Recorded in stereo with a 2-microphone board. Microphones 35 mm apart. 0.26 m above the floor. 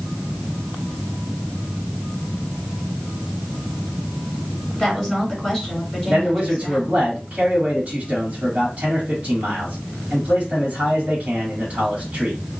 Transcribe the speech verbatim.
That was not the question with Virginia. Then the wizards who are bled carry away the two stones for about ten or fifteen miles and place them as high as they can in the tallest tree.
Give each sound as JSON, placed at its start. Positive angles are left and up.
{"t": 4.8, "sound": "a woman speaking", "side_deg": 0, "distance_m": 3.0}
{"t": 6.1, "sound": "a man speaking", "side_deg": -30, "distance_m": 1.9}